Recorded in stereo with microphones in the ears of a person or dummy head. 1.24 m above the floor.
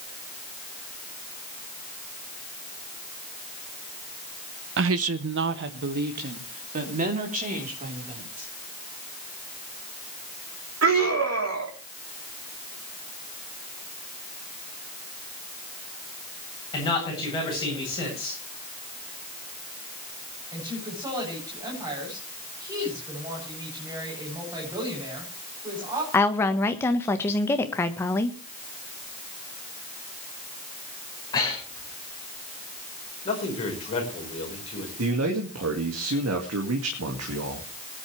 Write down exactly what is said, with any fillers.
I should not have believed him, but men are changed by events. And not that you've ever seen me since. And to consolidate two empires, he's been wanting me to marry a multi-billionaire who is off- I'll run right down to Fletcher's and get it, cried Polly. Nothing very dreadful, really, to it. The United Party soon after reached Montreal.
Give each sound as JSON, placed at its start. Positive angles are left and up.
{"t": 4.8, "sound": "a woman speaking", "side_deg": -60, "distance_m": 0.7}
{"t": 10.8, "sound": "a scream", "side_deg": -75, "distance_m": 3.5}
{"t": 16.7, "sound": "a man speaking", "side_deg": 30, "distance_m": 9.0}
{"t": 20.5, "sound": "a woman speaking", "side_deg": -10, "distance_m": 8.0}
{"t": 26.1, "sound": "a woman speaking", "side_deg": 15, "distance_m": 1.4}
{"t": 31.3, "sound": "breathing", "side_deg": 30, "distance_m": 4.5}
{"t": 33.2, "sound": "a man speaking", "side_deg": 40, "distance_m": 5.0}
{"t": 35.0, "sound": "a man speaking", "side_deg": -80, "distance_m": 2.0}